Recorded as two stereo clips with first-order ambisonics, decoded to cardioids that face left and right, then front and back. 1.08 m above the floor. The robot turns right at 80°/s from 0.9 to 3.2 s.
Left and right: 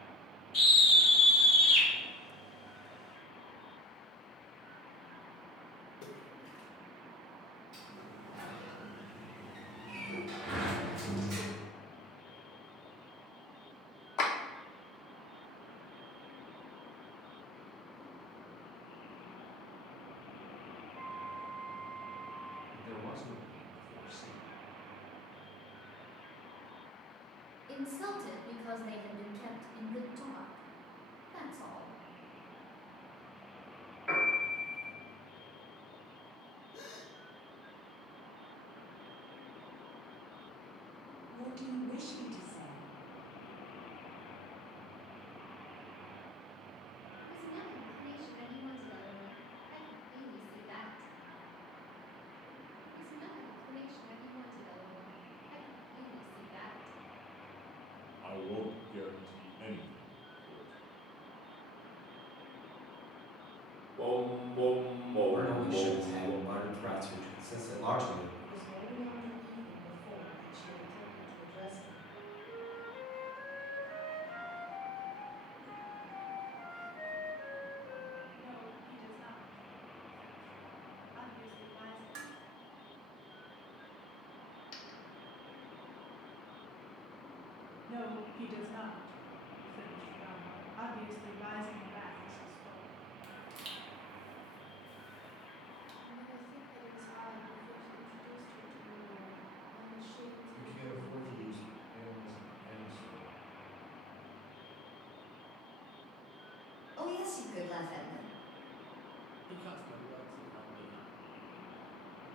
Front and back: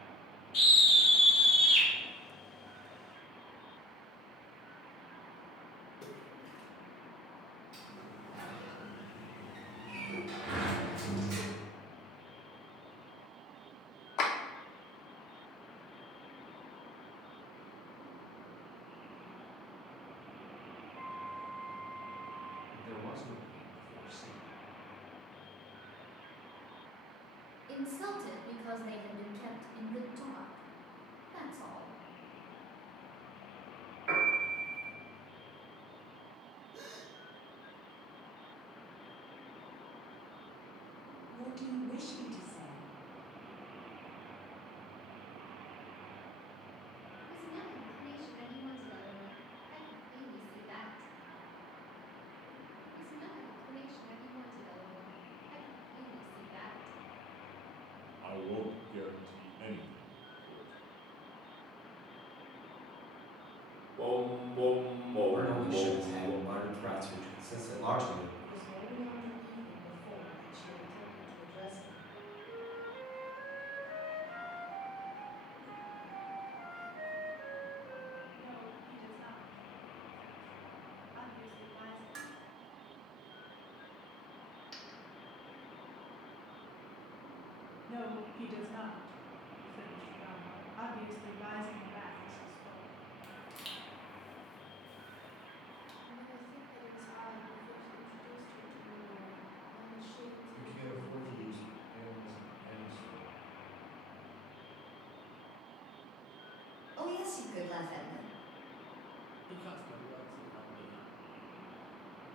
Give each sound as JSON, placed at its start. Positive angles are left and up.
{"t": 0.5, "sound": "a scream", "azimuth_deg": 30, "distance_m": 2.0}
{"t": 6.0, "sound": "a splash", "azimuth_deg": 65, "distance_m": 0.8}
{"t": 7.7, "sound": "a sliding door", "azimuth_deg": -145, "distance_m": 1.0}
{"t": 14.2, "sound": "a clap", "azimuth_deg": 45, "distance_m": 0.6}
{"t": 20.9, "sound": "a flute", "azimuth_deg": -150, "distance_m": 1.9}
{"t": 22.7, "sound": "a man speaking", "azimuth_deg": 130, "distance_m": 0.9}
{"t": 27.7, "sound": "a woman speaking", "azimuth_deg": -165, "distance_m": 0.8}
{"t": 34.1, "sound": "a piano", "azimuth_deg": -165, "distance_m": 1.5}
{"t": 36.7, "sound": "a gasp", "azimuth_deg": 120, "distance_m": 0.7}
{"t": 41.3, "sound": "a woman speaking", "azimuth_deg": -105, "distance_m": 1.0}
{"t": 47.2, "sound": "a woman speaking", "azimuth_deg": -135, "distance_m": 1.2}
{"t": 52.8, "sound": "a woman speaking", "azimuth_deg": -145, "distance_m": 0.9}
{"t": 58.2, "sound": "a man speaking", "azimuth_deg": -175, "distance_m": 0.6}
{"t": 64.0, "sound": "singing", "azimuth_deg": -150, "distance_m": 1.3}
{"t": 65.3, "sound": "a man speaking", "azimuth_deg": -150, "distance_m": 1.9}
{"t": 68.4, "sound": "a woman speaking", "azimuth_deg": 170, "distance_m": 1.6}
{"t": 72.0, "sound": "a flute", "azimuth_deg": 155, "distance_m": 1.3}
{"t": 78.4, "sound": "a woman speaking", "azimuth_deg": -175, "distance_m": 1.5}
{"t": 82.2, "sound": "dishes clattering", "azimuth_deg": -125, "distance_m": 0.6}
{"t": 84.7, "sound": "a dropped coin", "azimuth_deg": 105, "distance_m": 0.8}
{"t": 87.9, "sound": "a woman speaking", "azimuth_deg": -100, "distance_m": 0.7}
{"t": 93.2, "sound": "a pop", "azimuth_deg": -100, "distance_m": 0.7}
{"t": 96.0, "sound": "a woman speaking", "azimuth_deg": -35, "distance_m": 0.9}
{"t": 100.5, "sound": "a man speaking", "azimuth_deg": 175, "distance_m": 1.6}
{"t": 107.0, "sound": "a woman speaking", "azimuth_deg": 180, "distance_m": 1.7}
{"t": 109.5, "sound": "a man speaking", "azimuth_deg": -95, "distance_m": 0.6}